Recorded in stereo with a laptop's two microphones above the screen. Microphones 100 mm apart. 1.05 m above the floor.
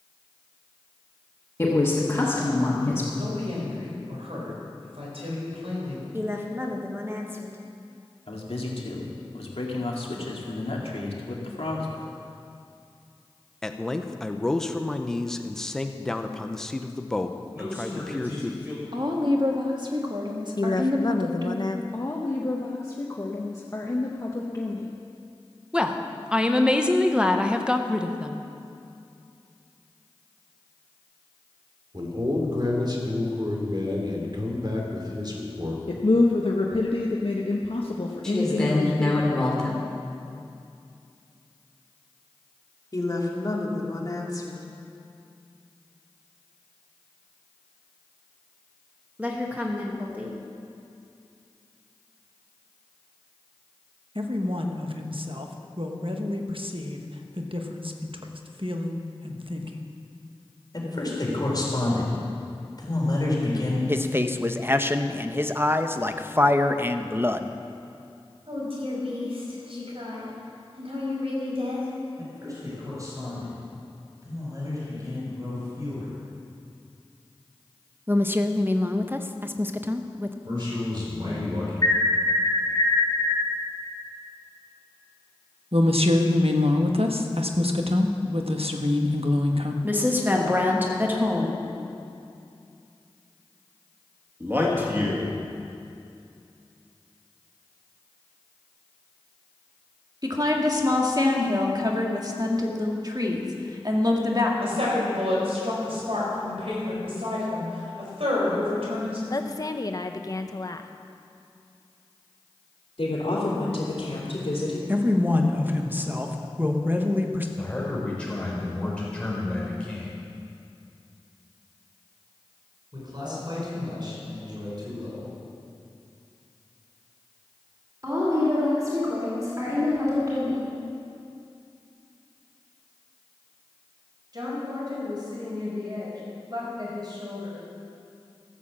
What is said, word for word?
It was the custom among his No pandering or hurt if I tell you plainly. He left none of them unanswered. I was breaking off switches from the nut trees to whip the frogs with. At length I rose from my knees and sank down upon the seat of the boat and tried to peer through. All LibriVox recordings he are left in the none of them unanswered. All LibriVox recordings are in the public domain. Well, I am amazingly glad I have got rid of them. When old Granite's inquiry man had come back with his report, it moved with a rapidity that made it impossible for She is then now in Malta. He left none of them unanswered. Let her come then, Holy. Every one of himself will readily perceive the difference betwixt feeling and thinking. At first they corresponded, then the letters began. His face was ashen, and his eyes like fire and blood. Oh, dear beast, she cried, and are you really dead? At first they corresponded, then the letters began to grow fewer. Will Monsieur remain long with us? asked Mousqueton with... Monsieur was mighty lucky. Will Monsieur remain long with us? asked Mousqueton with a serene and glowing countenance. Missus Van Brandt at home. Light year. He climbed a small sandhill covered with stunted little trees and looked about. A second bullet struck a spark from the pavement beside him. A third overturned his... Both Sandy and I began to laugh. David often went to the camp to visit. Every one of himself will readily perceive. The harder we tried, the more determined I became. We classify too much and enjoy too little. All LibriVox recordings are in the public domain. John Martin was sitting near the edge, buck at his shoulder.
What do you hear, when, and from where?
1.6 s a woman speaking: 30° left (ahead or behind), 1.3 m
3.2 s a man speaking: 75° right (ahead or behind), 4 m
6.1 s a woman speaking: 25° right (ahead or behind), 1.2 m
8.3 s a man speaking: 75° left (ahead or behind), 2 m
13.6 s a man speaking: 5° left (ahead or behind), 0.7 m
17.5 s a man speaking: 20° right (ahead or behind), 4 m
18.9 s a woman speaking: 50° right (ahead or behind), 1.4 m
20.6 s a woman speaking: 45° left (ahead or behind), 0.8 m
21.9 s a woman speaking: 35° left (ahead or behind), 0.7 m
25.7 s a woman speaking: 10° right (ahead or behind), 0.7 m
31.9 s a man speaking: 45° right (ahead or behind), 2.5 m
35.9 s a man speaking: 70° left (ahead or behind), 0.9 m
38.2 s a man speaking: 5° left (ahead or behind), 3 m
42.9 s a woman speaking: 35° left (ahead or behind), 2 m
49.2 s a woman speaking: 15° right (ahead or behind), 1.1 m
54.1 s a man speaking: 65° right (ahead or behind), 1.0 m
60.7 s a man speaking: 40° left (ahead or behind), 4 m
63.9 s a man speaking: 25° right (ahead or behind), 0.7 m
68.5 s a woman speaking: 75° right (ahead or behind), 5 m
72.2 s a man speaking: 35° right (ahead or behind), 5.5 m
78.1 s a woman speaking: 20° right (ahead or behind), 0.6 m
80.5 s a man speaking: 55° right (ahead or behind), 4.5 m
81.8 s an alarm: 40° left (ahead or behind), 3.5 m
85.7 s a woman speaking: 80° right, 1.1 m
89.8 s a woman speaking: 20° right (ahead or behind), 1.3 m
94.4 s a man speaking: 20° right (ahead or behind), 1.9 m
100.2 s a woman speaking: 40° right (ahead or behind), 1.9 m
104.6 s a woman speaking: 75° right (ahead or behind), 4.5 m
109.3 s a woman speaking: 40° left (ahead or behind), 0.6 m
113.0 s a woman speaking: 80° left, 3 m
114.9 s a man speaking: 20° right (ahead or behind), 1.4 m
117.6 s a man speaking: 10° left (ahead or behind), 4.5 m
122.9 s a man speaking: 50° right (ahead or behind), 5 m
128.0 s a woman speaking: 35° right (ahead or behind), 2.5 m
134.3 s a woman speaking: 45° right (ahead or behind), 5 m